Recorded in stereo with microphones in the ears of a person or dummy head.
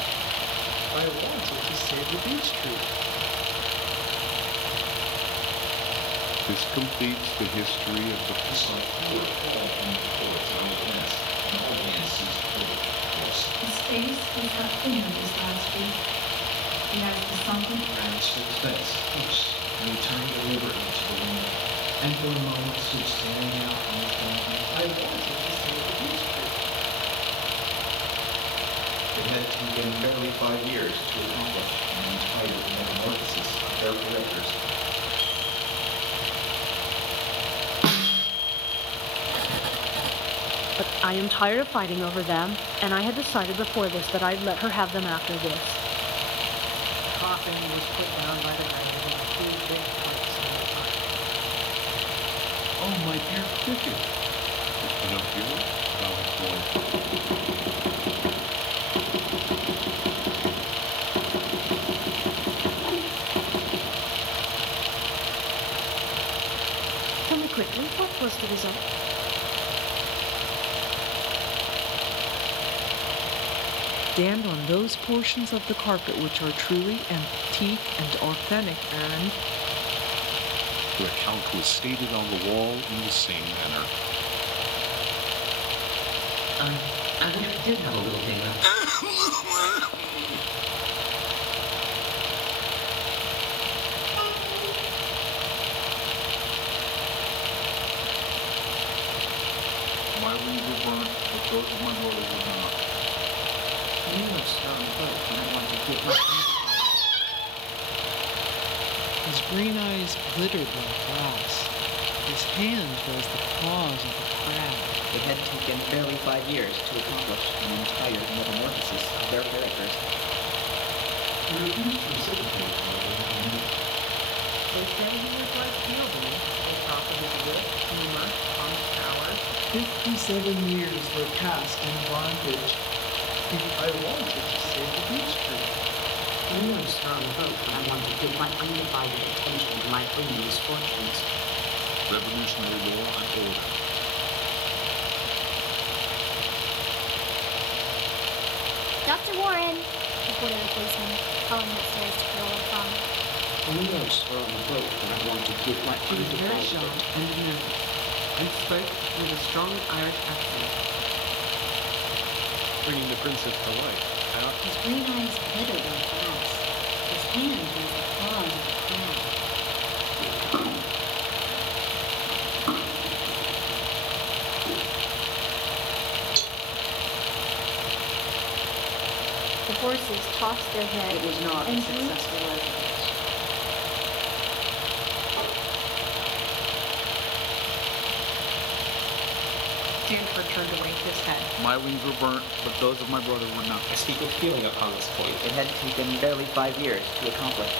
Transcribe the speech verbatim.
I wanted to save the beech tree. This completes the history of the Pacific. His face was not thinner this last week. He has the sunken, round-shaped face, which, and he turned deliberately to the window, and for a moment stood staring out on his balcony. I wanted to save the beech tree. It had taken barely five years to accomplish an entire metamorphosis of their characters. But I am tired of fighting over them, and I had decided before this that I'd let her have them after this. Coughing was put down by the magazine in two big cuts at a time. Oh, my dear Cricket. Pinocchio, bowing boy. Tell me quickly, what was the result? Stand on those portions of the carpet which are truly antique and authentic, and the account was stated on the wall in the same manner. Um, I wish we did have a little data. My wings were burnt, but those of my daughter were not. You must tell him both, and I want to get my His green eyes glittered like glass. His hands were as the claws of a crab. It had taken barely five years to accomplish an entire metamorphosis of their characters. They refused to reciprocate, however, with me. They say he was like Fielding. They talk of his wit, humor, comic power. Fifty-seven years were cast in bondage. I wanted to save the beech tree. You are a strong vote, but I want to give my undivided attention to my own misfortunes. Revolutionary law and order. Doctor Warren, reported the policeman, calling upstairs to fill a phone. You are a strong vote, but I want to give my undivided attention. She was very shocked and nervous, and spoke with a strong Irish accent. Bringing the princess to life, huh? His green eyes glittered like glass. His hands were the claws of a crab. The horses tossed their heads. It was not a successful residence. Stanford turned away his head. My wings were burnt, but those of my brother were not. I speak with feeling upon this point. It had taken barely five years to accomplish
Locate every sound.
0.9 s a man speaking: 50° right (ahead or behind), 2.5 m; by 2.9 s 35° right (ahead or behind), 1.1 m
6.5 s a man speaking: 35° left (ahead or behind), 0.8 m
8.4 s a man speaking: 70° right (ahead or behind), 7.5 m
13.6 s a woman speaking: 60° right (ahead or behind), 7 m
17.9 s a man speaking: 65° right (ahead or behind), 3 m
24.7 s a man speaking: 55° right (ahead or behind), 5.5 m
29.1 s a man speaking: 65° right (ahead or behind), 6 m
35.2 s a chime: 65° right (ahead or behind), 8.5 m
37.8 s a snare drum: 65° right (ahead or behind), 0.9 m
39.3 s writing: 55° right (ahead or behind), 0.8 m
40.8 s a woman speaking: 5° left (ahead or behind), 0.5 m
47.0 s a man speaking: 80° right, 1.3 m
52.8 s a man speaking: 10° left (ahead or behind), 2.5 m
56.8 s knocking: 40° right (ahead or behind), 4 m
62.8 s a whoosh: 15° left (ahead or behind), 3.5 m
67.3 s a woman speaking: 60° right (ahead or behind), 1.0 m
74.2 s a woman speaking: 60° left (ahead or behind), 0.5 m
81.0 s a man speaking: 40° right (ahead or behind), 0.6 m
86.6 s a man speaking: 50° right (ahead or behind), 5 m
88.6 s a cough: 60° left (ahead or behind), 0.6 m
94.2 s a child speaking: 75° right (ahead or behind), 8.5 m
100.1 s a man speaking: 60° left (ahead or behind), 1.6 m
104.1 s a woman speaking: 65° right (ahead or behind), 1.8 m
106.1 s a scream: 40° right (ahead or behind), 5 m
109.2 s a woman speaking: 40° left (ahead or behind), 0.7 m
115.1 s a man speaking: 65° left (ahead or behind), 1.3 m
121.5 s a man speaking: 55° right (ahead or behind), 8 m
124.7 s a woman speaking: 75° right (ahead or behind), 1.5 m
129.7 s a woman speaking: 20° left (ahead or behind), 2.0 m
133.8 s a man speaking: centre (ahead or behind), 2.5 m
136.5 s a woman speaking: 80° left, 2 m
142.1 s a man speaking: 75° right (ahead or behind), 0.9 m
149.1 s a woman speaking: 10° right (ahead or behind), 1.0 m
153.7 s a woman speaking: 40° left (ahead or behind), 2 m
156.1 s a woman speaking: 75° right (ahead or behind), 1.3 m
162.8 s a man speaking: 55° right (ahead or behind), 0.9 m
164.6 s a woman speaking: 25° left (ahead or behind), 2 m
170.2 s footsteps: 75° right (ahead or behind), 9 m; by 174.8 s 50° right (ahead or behind), 6 m
176.4 s a cowbell: 40° right (ahead or behind), 0.6 m
179.7 s a woman speaking: centre (ahead or behind), 1.4 m
181.1 s a woman speaking: 5° right (ahead or behind), 3.5 m
185.4 s tapping: 65° right (ahead or behind), 6.5 m
190.1 s a woman speaking: 55° right (ahead or behind), 1.5 m
191.6 s a man speaking: 90° left, 0.7 m
193.9 s a man speaking: 45° right (ahead or behind), 1.9 m
195.4 s a man speaking: 20° right (ahead or behind), 1.3 m